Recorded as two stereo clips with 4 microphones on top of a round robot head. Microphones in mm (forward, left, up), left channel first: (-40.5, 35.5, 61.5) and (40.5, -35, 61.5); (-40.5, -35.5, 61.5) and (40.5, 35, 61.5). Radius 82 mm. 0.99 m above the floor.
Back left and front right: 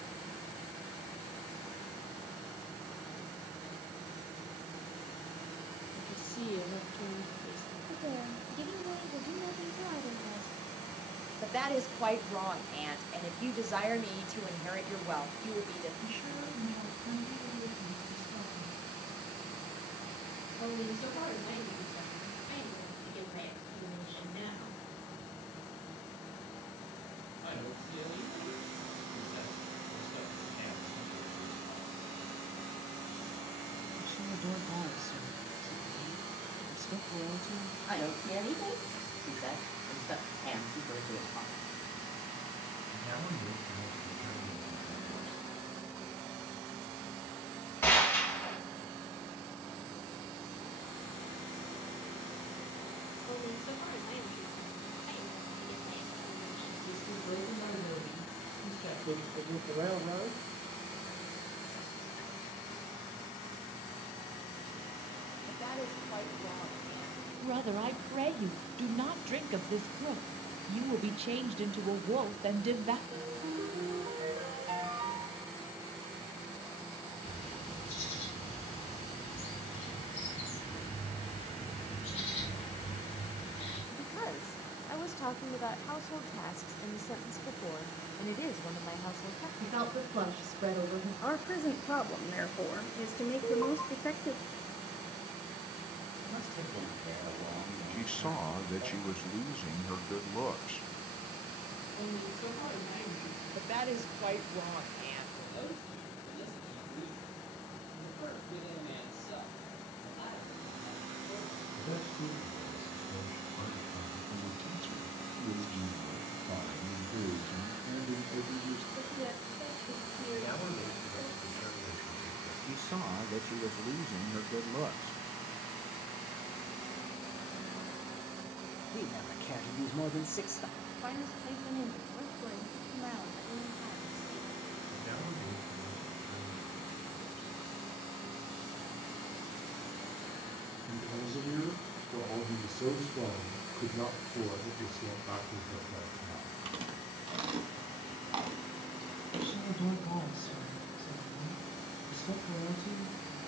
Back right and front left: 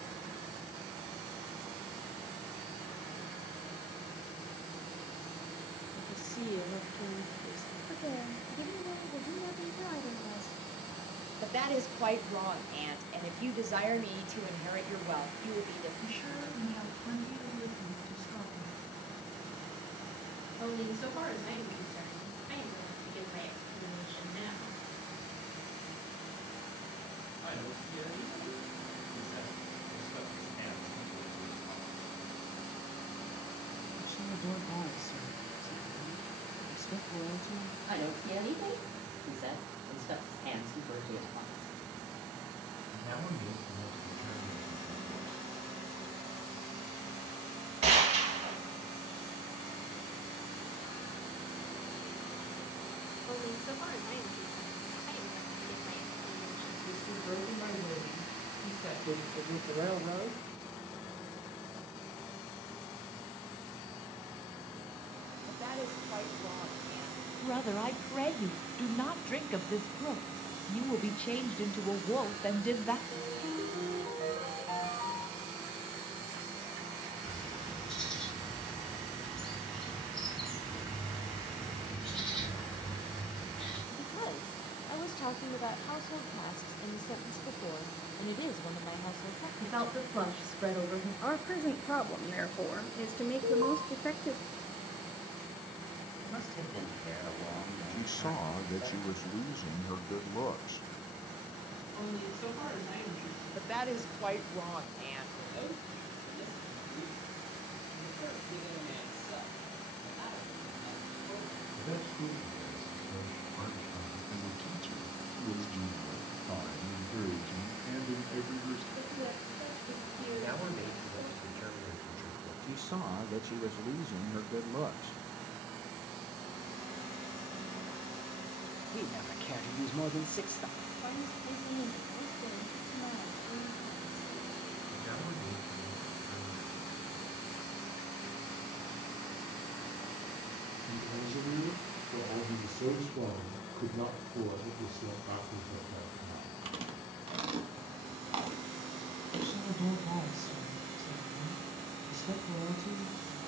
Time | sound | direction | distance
6.0 | a woman speaking | 170° left | 1.3 m
7.9 | a woman speaking | 80° right | 1.0 m
11.4 | a woman speaking | 45° left | 1.1 m
16.0 | a woman speaking | 55° right | 5.5 m
20.6 | a woman speaking | 125° left | 7.5 m
27.4 | a woman speaking | 155° left | 6.5 m
34.0 | a woman speaking | 90° right | 0.8 m
37.9 | a woman speaking | 60° left | 1.5 m
42.9 | a man speaking | 10° right | 6.5 m
47.8 | a gunshot | 70° left | 3 m
53.3 | a woman speaking | 150° left | 1.7 m
56.8 | a woman speaking | 140° left | 4 m
59.0 | a man speaking | straight ahead | 1.2 m
65.5 | a woman speaking | 95° left | 0.9 m
67.4 | a woman speaking | 60° right | 0.7 m
73.1 | a ringtone | 10° right | 5.5 m
77.2 | a bird | 135° left | 8 m
83.9 | a woman speaking | 165° right | 0.6 m
89.6 | a woman speaking | 40° right | 1.8 m
91.2 | a woman speaking | 165° left | 0.7 m
93.4 | an alarm | 60° left | 1.8 m
96.2 | a man speaking | 55° right | 3 m
97.9 | a man speaking | 145° right | 0.6 m
101.9 | a woman speaking | 125° left | 8 m
103.5 | a woman speaking | 45° right | 0.6 m
105.3 | a man speaking | 120° left | 7 m
111.8 | a man speaking | 125° left | 7.5 m
114.3 | a man speaking | 40° right | 1.3 m
118.9 | a woman speaking | 25° left | 2 m
120.3 | a man speaking | 105° left | 2 m
122.6 | a man speaking | 5° left | 0.5 m
128.9 | a man speaking | 160° left | 0.8 m
130.8 | a woman speaking | 120° right | 1.6 m
134.9 | a man speaking | 25° right | 5 m
140.9 | a man speaking | 45° left | 2 m
146.6 | chewing | straight ahead | 1.3 m
149.3 | a woman speaking | 100° left | 4 m